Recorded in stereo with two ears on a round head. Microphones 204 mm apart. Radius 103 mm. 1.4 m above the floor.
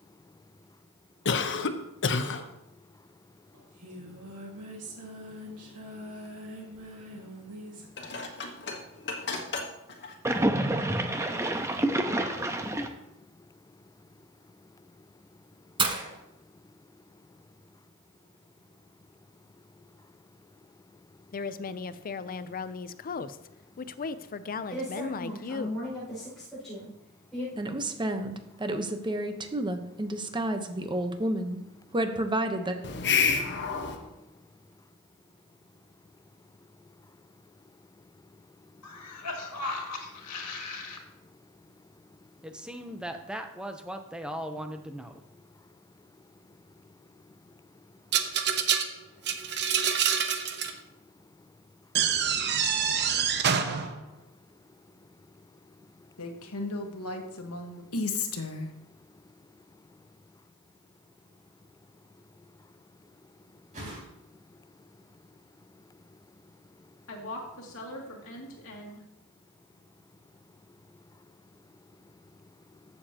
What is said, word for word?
There is many a fair land round these coasts, which waits for gallant men like you. On the morning of the sixth of June. And it was found that it was the fairy Tula in disguise of the old woman, who had provided that... It seemed that that was what they all wanted to know. They kindled lights among Easter. I walked the cellar from end to end.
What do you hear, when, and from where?
1.2 s a cough: 55° left (ahead or behind), 0.9 m
3.5 s singing: 75° right (ahead or behind), 2 m
8.0 s dishes clattering: 50° left (ahead or behind), 1.4 m
10.2 s a splash: 15° right (ahead or behind), 0.7 m
15.8 s breaking glass: 25° right (ahead or behind), 1.4 m
21.3 s a woman speaking: 40° left (ahead or behind), 0.5 m
24.7 s a woman speaking: centre (ahead or behind), 5.5 m
27.6 s a woman speaking: 20° right (ahead or behind), 1.0 m
32.8 s a hiss: 50° left (ahead or behind), 1.0 m
38.8 s a cough: 80° left, 2 m
42.4 s a man speaking: 5° right (ahead or behind), 0.7 m
48.1 s a rattle: 50° right (ahead or behind), 0.8 m
52.0 s a door slam: 50° right (ahead or behind), 0.8 m
56.2 s a woman speaking: 75° left (ahead or behind), 1.4 m
57.9 s a woman speaking: 65° left (ahead or behind), 1.4 m
63.7 s a whoosh: 30° right (ahead or behind), 3.5 m
67.1 s a woman speaking: 60° left (ahead or behind), 2.5 m